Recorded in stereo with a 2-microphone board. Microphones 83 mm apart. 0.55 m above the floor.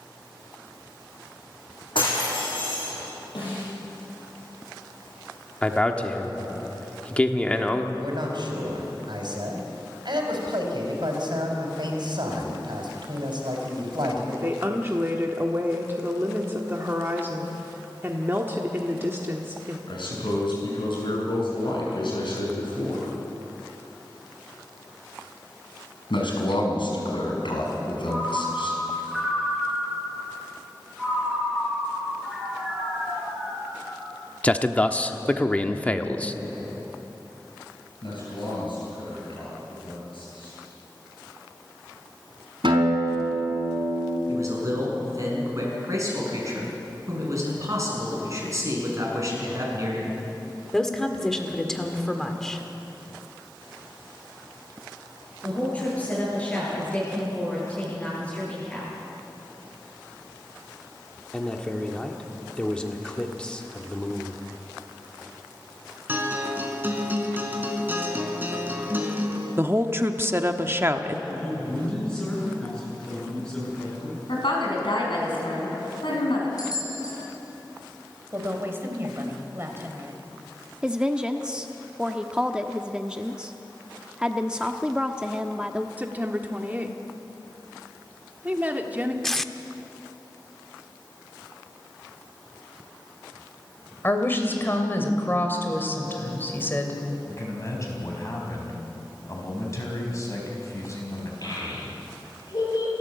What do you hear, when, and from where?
1.9 s breaking glass: 85° left, 8.5 m
3.4 s a snare drum: 80° left, 9 m
5.6 s a man speaking: 15° left (ahead or behind), 1.4 m
7.9 s a man speaking: 65° right (ahead or behind), 4 m
14.4 s a woman speaking: 30° right (ahead or behind), 1.3 m
19.9 s a man speaking: 70° left (ahead or behind), 7 m
26.1 s a man speaking: 75° left (ahead or behind), 5 m
28.1 s a ringtone: centre (ahead or behind), 5 m
34.4 s a man speaking: 15° left (ahead or behind), 0.9 m
38.0 s a man speaking: 75° left (ahead or behind), 9.5 m
42.6 s a guitar: 75° right (ahead or behind), 5 m
44.3 s a man speaking: 40° right (ahead or behind), 6.5 m
50.7 s a woman speaking: 5° left (ahead or behind), 1.9 m
55.4 s a woman speaking: 15° left (ahead or behind), 10 m
61.3 s a man speaking: 10° left (ahead or behind), 1.7 m
66.1 s a guitar: 25° right (ahead or behind), 2.5 m
69.6 s a woman speaking: 30° right (ahead or behind), 1.0 m
71.3 s a man speaking: 10° left (ahead or behind), 8 m
74.3 s a woman speaking: 75° left (ahead or behind), 5.5 m
76.6 s a bell: 50° left (ahead or behind), 7 m
78.3 s a woman speaking: 30° right (ahead or behind), 2.5 m
80.8 s a woman speaking: 10° right (ahead or behind), 0.7 m
86.0 s a woman speaking: 20° right (ahead or behind), 1.4 m
89.2 s tape being pulled: 5° left (ahead or behind), 0.6 m
94.0 s a woman speaking: 25° left (ahead or behind), 2.5 m
97.3 s a man speaking: 40° left (ahead or behind), 4.5 m
101.4 s a child speaking: 55° left (ahead or behind), 7.5 m